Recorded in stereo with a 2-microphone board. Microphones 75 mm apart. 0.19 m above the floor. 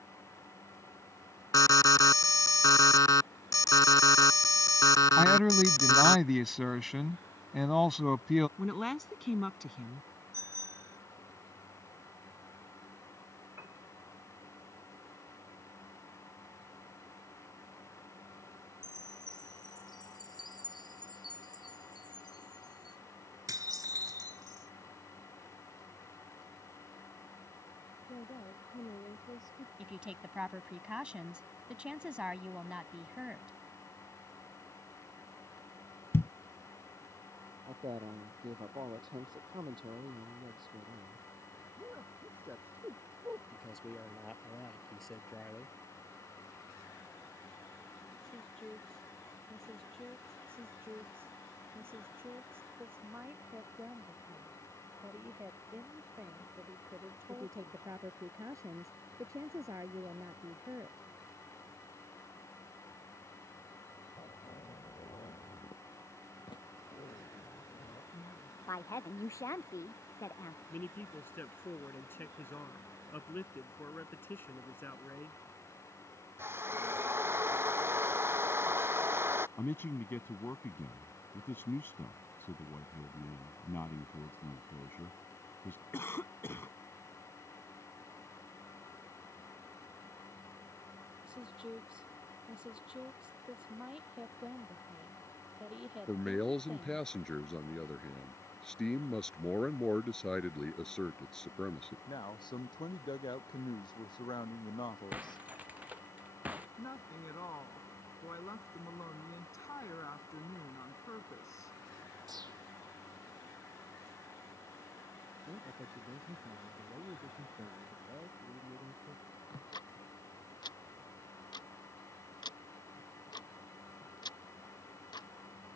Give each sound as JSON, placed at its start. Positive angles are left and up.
{"t": 1.5, "sound": "an alarm", "side_deg": 50}
{"t": 5.2, "sound": "a man speaking", "side_deg": -5}
{"t": 8.6, "sound": "a woman speaking", "side_deg": 0}
{"t": 10.3, "sound": "a bicycle bell", "side_deg": -35}
{"t": 13.6, "sound": "a piano", "side_deg": -40}
{"t": 18.8, "sound": "a chime", "side_deg": 65}
{"t": 23.5, "sound": "dishes clattering", "side_deg": -50}
{"t": 28.1, "sound": "a woman speaking", "side_deg": 60}
{"t": 29.8, "sound": "a woman speaking", "side_deg": -15}
{"t": 36.1, "sound": "a thud", "side_deg": 30}
{"t": 37.7, "sound": "a man speaking", "side_deg": -75}
{"t": 41.8, "sound": "a man speaking", "side_deg": -25}
{"t": 43.5, "sound": "a man speaking", "side_deg": 5}
{"t": 48.2, "sound": "a woman speaking", "side_deg": 5}
{"t": 50.5, "sound": "a woman speaking", "side_deg": -30}
{"t": 57.3, "sound": "a woman speaking", "side_deg": -45}
{"t": 64.2, "sound": "a zipper", "side_deg": 85}
{"t": 68.1, "sound": "a woman speaking", "side_deg": 40}
{"t": 70.7, "sound": "a man speaking", "side_deg": 30}
{"t": 76.4, "sound": "a drill", "side_deg": -35}
{"t": 79.6, "sound": "a man speaking", "side_deg": 30}
{"t": 85.9, "sound": "a cough", "side_deg": 35}
{"t": 91.2, "sound": "a woman speaking", "side_deg": -15}
{"t": 96.1, "sound": "a man speaking", "side_deg": 10}
{"t": 102.1, "sound": "a man speaking", "side_deg": 80}
{"t": 105.1, "sound": "breaking glass", "side_deg": -20}
{"t": 106.8, "sound": "a woman speaking", "side_deg": 45}
{"t": 112.3, "sound": "a whoosh", "side_deg": -60}
{"t": 115.5, "sound": "a man speaking", "side_deg": -25}
{"t": 119.5, "sound": "ticking", "side_deg": 65}